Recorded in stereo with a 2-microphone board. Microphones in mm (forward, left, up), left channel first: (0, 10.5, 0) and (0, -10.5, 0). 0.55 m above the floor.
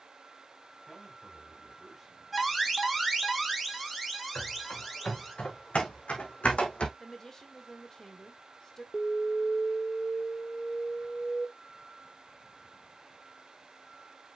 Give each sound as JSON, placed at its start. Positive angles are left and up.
{"t": 0.9, "sound": "a man speaking", "side_deg": -5, "distance_m": 4.0}
{"t": 2.3, "sound": "an alarm", "side_deg": 0, "distance_m": 4.0}
{"t": 4.3, "sound": "running footsteps", "side_deg": 70, "distance_m": 4.0}
{"t": 7.0, "sound": "a woman speaking", "side_deg": 30, "distance_m": 1.6}
{"t": 8.9, "sound": "an alarm", "side_deg": 45, "distance_m": 1.0}